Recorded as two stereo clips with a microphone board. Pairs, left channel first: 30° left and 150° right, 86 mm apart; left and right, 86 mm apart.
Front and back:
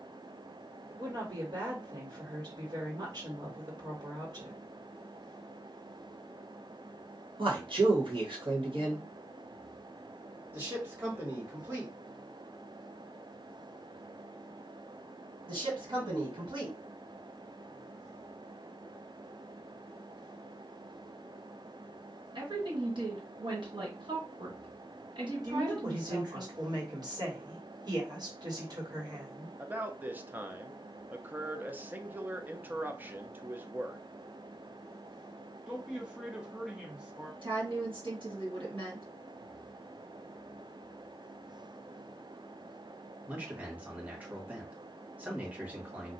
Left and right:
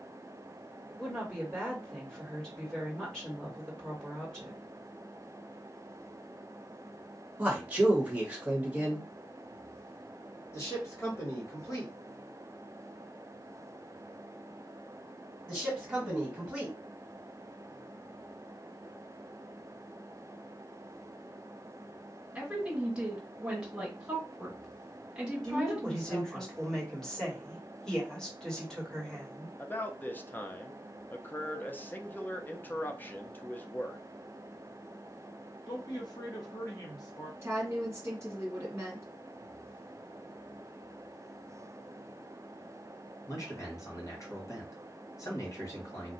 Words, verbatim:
It would not be a bad thing for her to be very much in love with the proper object. By Jove, he exclaimed again. The ship's company complete. The ship's company complete. Everything he did went like clockwork, and he prided himself. You know what his interest will make him say? He asked as he took her hand. About this time occurred a singular interruption to his work. Don't be afraid of hurting him, Smart. Tad knew instinctively what it meant. Much depends on the natural bent. Some natures inclined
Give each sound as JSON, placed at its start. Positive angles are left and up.
{"t": 0.9, "sound": "a woman speaking", "azimuth_deg": 180, "distance_m": 1.5}
{"t": 7.4, "sound": "a man speaking", "azimuth_deg": -165, "distance_m": 1.2}
{"t": 10.5, "sound": "a man speaking", "azimuth_deg": 145, "distance_m": 1.4}
{"t": 15.5, "sound": "a man speaking", "azimuth_deg": -170, "distance_m": 1.7}
{"t": 22.4, "sound": "a woman speaking", "azimuth_deg": -170, "distance_m": 1.8}
{"t": 25.4, "sound": "a woman speaking", "azimuth_deg": 175, "distance_m": 1.5}
{"t": 29.6, "sound": "a man speaking", "azimuth_deg": 150, "distance_m": 0.5}
{"t": 35.7, "sound": "a man speaking", "azimuth_deg": 130, "distance_m": 1.3}
{"t": 37.4, "sound": "a woman speaking", "azimuth_deg": -155, "distance_m": 1.4}
{"t": 43.3, "sound": "a man speaking", "azimuth_deg": 140, "distance_m": 1.3}